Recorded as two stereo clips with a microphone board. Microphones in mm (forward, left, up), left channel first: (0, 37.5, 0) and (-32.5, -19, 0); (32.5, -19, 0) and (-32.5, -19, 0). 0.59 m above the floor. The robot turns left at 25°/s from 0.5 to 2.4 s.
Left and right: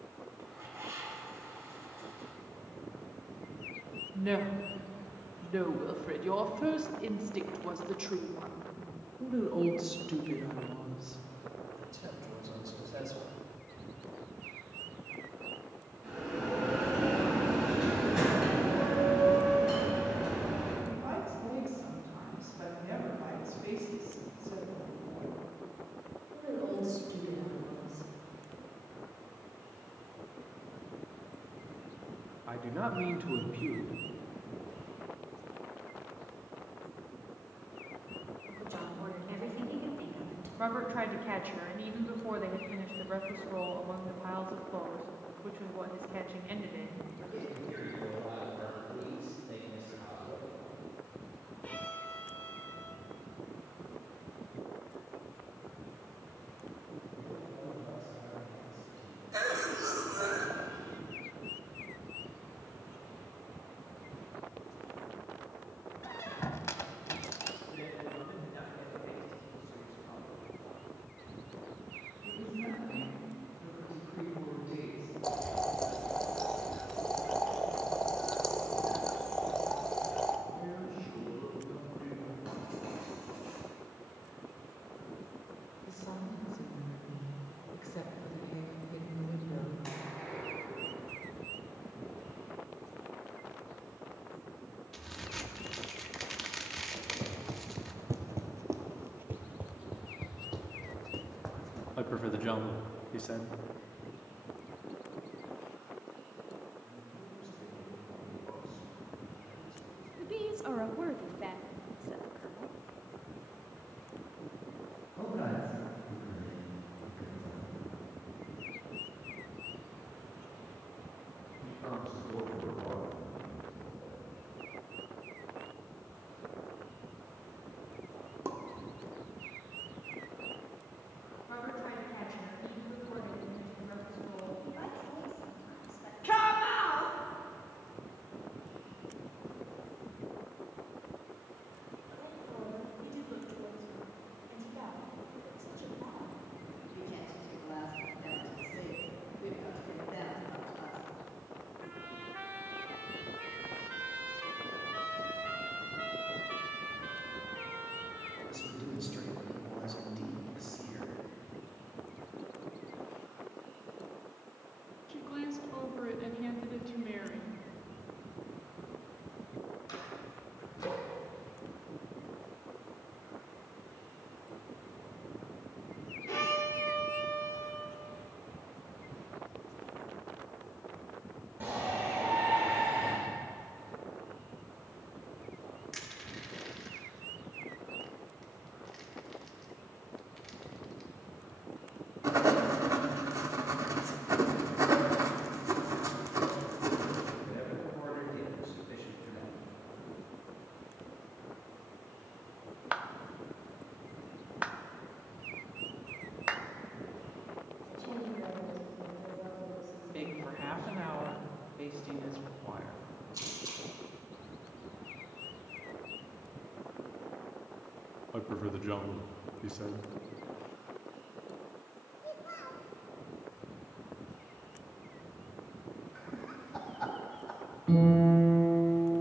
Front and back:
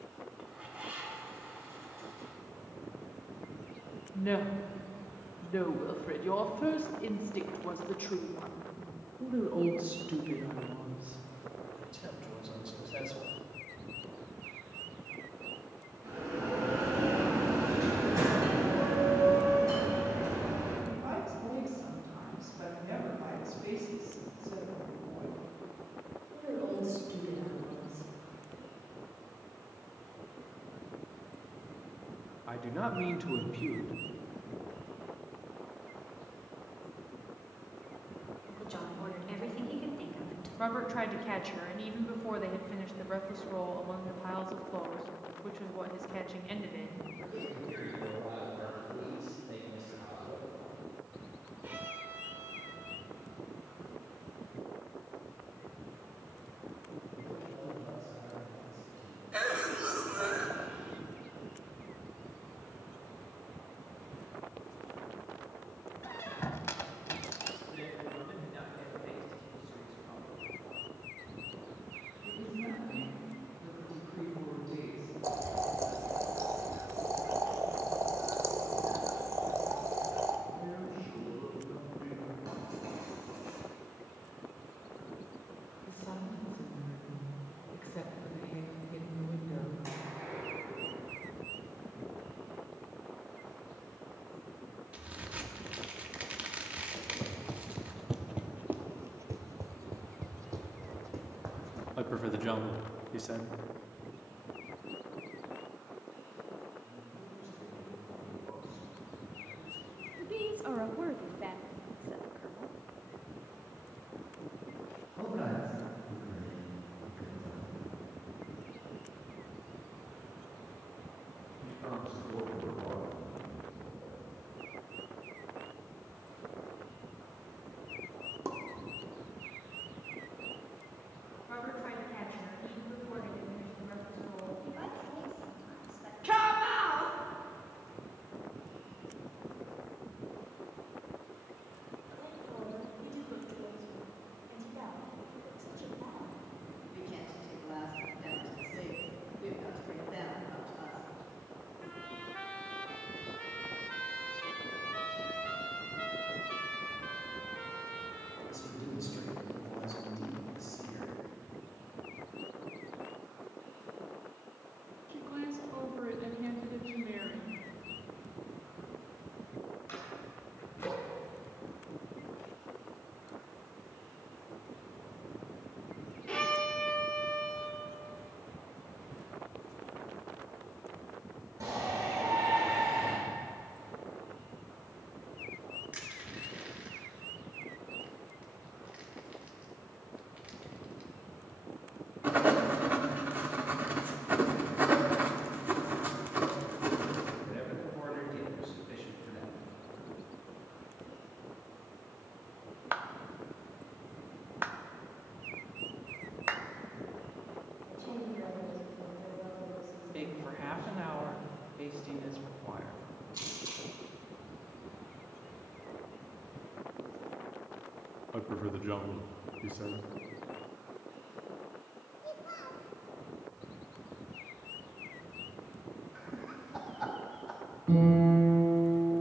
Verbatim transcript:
No. No, Wilfred, your first instinct was the true one. What an old stupid I was. The attempt was unsuccessful. He bites legs sometimes, but never bites faces, said the little boy. What an old stupid I was. I do not mean to impugn. Uncle John ordered everything he could think of. Robert tried to catch her, and even before they had finished the breathless roll among the piles of clothes, which was what his catching ended in. Forgive me, dear girl, while the guard police make Mister House wait for me. It was nothing. Liberty Creek days. I am sure nothing. The silence unnerved me, except for the head hitting the window. I prefer the jungle, he said. The bees are a worthy family, said the colonel. All right, Ukraine, you can tell me. We can't support your army, boy. Robert tried to catch her, even before they had finished the breakfast roll. He bites legs sometimes, but come on! Thank you, Oliver. You did look towards me. And he bowed. But such a bow. We can't take last down to the States. We've got to bring them up to us. This would demonstrate that he was indeed a seer. She glanced over it and handed it to Mary. Whatever the coroner did was sufficient for them. A change of evidence was made during Robert Lewis's... Bake for half an hour. Basting is required. I prefer the jungle, he said.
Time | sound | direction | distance
0.4 | a bird | 115° right | 1.5 m
4.1 | a woman speaking | 50° right | 0.9 m
9.2 | a woman speaking | 170° left | 1.1 m
11.7 | a man speaking | 110° right | 2.0 m
16.0 | a bell | 160° left | 5 m
20.9 | a woman speaking | 170° right | 4.5 m
26.3 | a woman speaking | 140° right | 3.5 m
32.5 | a man speaking | 85° right | 0.9 m
38.5 | a woman speaking | 80° right | 2 m
40.6 | a woman speaking | 80° right | 1.0 m
47.2 | a man speaking | 175° right | 2.5 m
51.6 | a violin | 125° left | 1.0 m
57.1 | a man speaking | 150° right | 5.5 m
59.3 | a cough | 110° right | 2.5 m
66.0 | a squeak | 35° left | 0.6 m
67.7 | a man speaking | 100° left | 4.5 m
72.2 | a woman speaking | 175° left | 4 m
75.2 | boiling | 140° left | 0.7 m
80.5 | a man speaking | 150° left | 5 m
82.5 | writing | 165° left | 5.5 m
85.9 | a woman speaking | 55° left | 1.8 m
89.8 | a gunshot | 140° left | 4 m
94.9 | a crack | 140° left | 0.9 m
96.9 | footsteps | 75° right | 1.6 m
102.0 | a man speaking | 100° left | 0.8 m
106.8 | a man speaking | 135° left | 5.5 m
110.2 | a woman speaking | 175° right | 0.6 m
115.2 | a man speaking | 110° left | 5 m
121.6 | a man speaking | 145° left | 2.5 m
128.4 | a pop | 155° right | 1.2 m
131.5 | a woman speaking | 60° left | 4.5 m
134.6 | a woman speaking | 105° left | 3 m
136.2 | a shout | 115° left | 1.9 m
142.1 | a woman speaking | 155° right | 2.5 m
146.9 | a woman speaking | 110° left | 5 m
151.8 | a trumpet | 65° right | 1.4 m
158.5 | a man speaking | 25° right | 3 m
165.1 | a woman speaking | 140° left | 1.4 m
169.9 | a microwave | 50° left | 3.5 m
176.3 | a violin | 70° left | 1.3 m
181.6 | a shout | 170° right | 2 m
185.9 | crushing | 140° left | 1.2 m
192.2 | writing | 125° right | 0.9 m
197.4 | a man speaking | 95° left | 4 m
202.9 | a clap | 170° right | 0.5 m
207.9 | a woman speaking | 145° right | 4.5 m
210.1 | a woman speaking | 150° right | 1.1 m
213.3 | a camera shutter | 155° right | 3 m
218.3 | a man speaking | straight behind | 0.6 m
222.2 | a child speaking | 15° left | 1.0 m
226.2 | laughter | 120° left | 1.1 m
227.9 | a guitar | 150° left | 4 m